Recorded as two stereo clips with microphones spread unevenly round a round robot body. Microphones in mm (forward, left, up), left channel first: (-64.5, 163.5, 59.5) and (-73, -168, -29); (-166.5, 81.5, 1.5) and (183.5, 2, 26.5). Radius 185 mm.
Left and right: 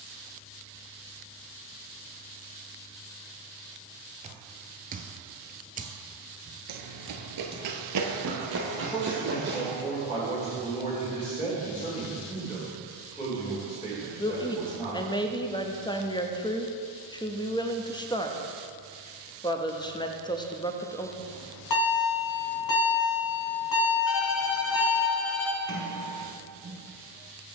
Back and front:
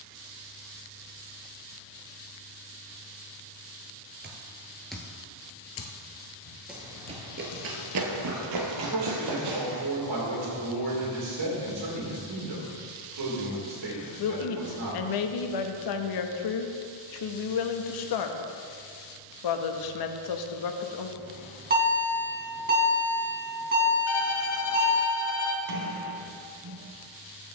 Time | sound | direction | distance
4.2 | footsteps | 10° right | 0.9 m
6.7 | running footsteps | 95° right | 1.0 m
8.7 | a man speaking | 5° left | 3 m
14.2 | a woman speaking | 175° left | 0.8 m
21.2 | a bell | 50° left | 2.5 m
24.1 | a violin | 145° left | 0.7 m
25.7 | a sliding door | 30° right | 1.5 m